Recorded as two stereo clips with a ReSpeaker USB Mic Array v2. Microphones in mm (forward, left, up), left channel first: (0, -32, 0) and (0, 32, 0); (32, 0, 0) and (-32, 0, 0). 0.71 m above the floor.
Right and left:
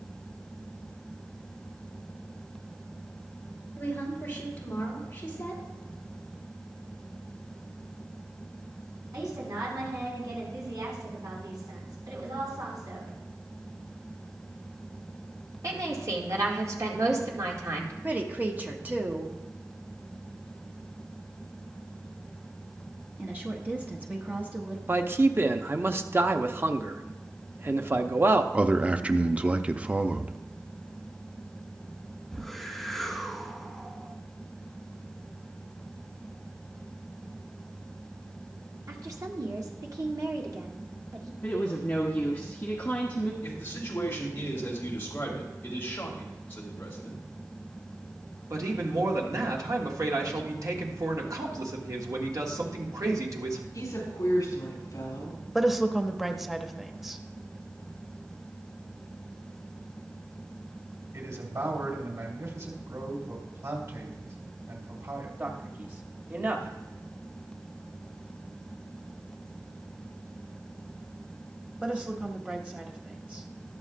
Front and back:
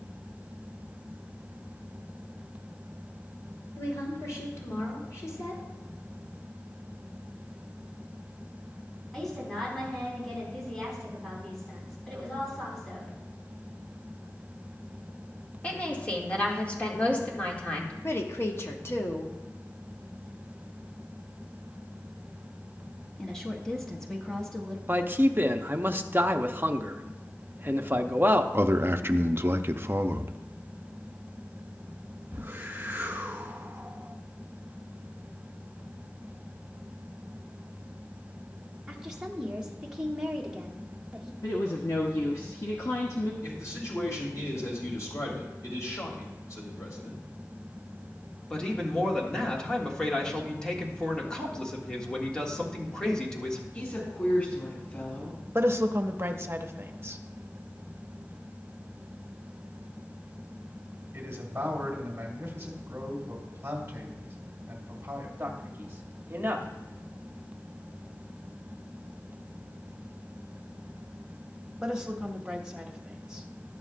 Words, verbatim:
We hunt for sheep tomorrow, she said. I used to nod my head and get enthusiastic about these scents, but it was all soft soap. It may seem that I have spent most of my time... Pretty creature, too. In a short distance, we crossed a little... If I keep in, I must die with hunger. And if I go out... Other afternoons like it followed. After some years, the king married again. But, he... but it was of no use. He declined to move... If the situation is as you describe it, it is shocking, said the president. But even more than that, I'm afraid I shall be taken for an accomplice of his when he does something crazy to his... He's a queer sort of fellow. Let us look on the bright side of things. It is embowered in a magnificent grove of plantains and papaya. Doctor Geese, enough. Let us look on the bright side of things.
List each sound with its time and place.
3.8 s a woman speaking: 30° right, 3 m
9.1 s a woman speaking: 85° left, 5 m
15.6 s a woman speaking: 65° left, 2.0 m
18.0 s a woman speaking: 35° left, 1.1 m
23.2 s a woman speaking: 70° left, 1.1 m
24.9 s a man speaking: 130° left, 0.7 m
28.5 s a man speaking: 150° left, 0.5 m
32.3 s a whoosh: straight behind, 1.2 m
38.9 s a woman speaking: 100° left, 1.7 m
41.4 s a woman speaking: 25° right, 1.2 m
43.4 s a man speaking: 35° right, 2.5 m
48.5 s a man speaking: 75° left, 1.7 m
53.7 s a woman speaking: 55° right, 5.5 m
55.5 s a woman speaking: 175° left, 0.8 m
61.1 s a man speaking: 120° left, 3 m
65.4 s a man speaking: 130° left, 1.6 m
71.8 s a woman speaking: 120° left, 1.1 m